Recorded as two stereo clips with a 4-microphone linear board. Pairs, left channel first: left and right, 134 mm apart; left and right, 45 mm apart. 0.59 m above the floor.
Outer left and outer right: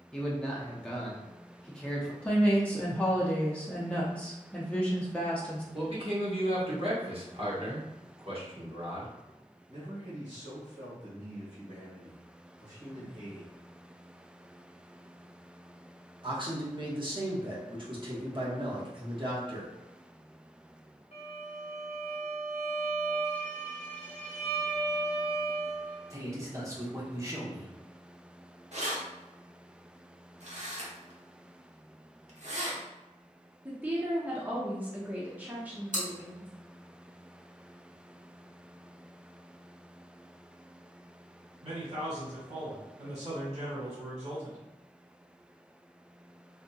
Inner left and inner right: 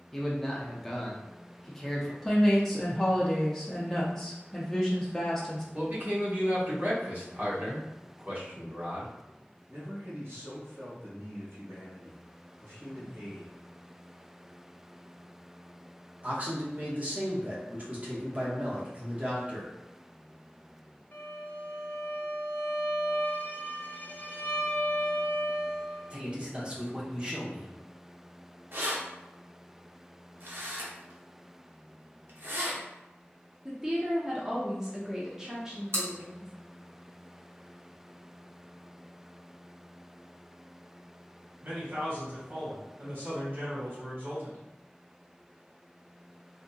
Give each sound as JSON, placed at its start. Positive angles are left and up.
{"t": 0.1, "sound": "a man speaking", "side_deg": 5, "distance_m": 0.8}
{"t": 2.2, "sound": "a woman speaking", "side_deg": 10, "distance_m": 0.6}
{"t": 5.7, "sound": "a man speaking", "side_deg": -45, "distance_m": 1.3}
{"t": 9.7, "sound": "a man speaking", "side_deg": -70, "distance_m": 2.0}
{"t": 16.2, "sound": "a man speaking", "side_deg": -40, "distance_m": 1.0}
{"t": 21.1, "sound": "a violin", "side_deg": 55, "distance_m": 1.1}
{"t": 26.1, "sound": "a man speaking", "side_deg": -25, "distance_m": 1.0}
{"t": 28.7, "sound": "keys jangling", "side_deg": -60, "distance_m": 0.9}
{"t": 33.6, "sound": "a woman speaking", "side_deg": -15, "distance_m": 0.7}
{"t": 35.9, "sound": "chewing", "side_deg": -70, "distance_m": 1.4}
{"t": 41.6, "sound": "a man speaking", "side_deg": -55, "distance_m": 1.6}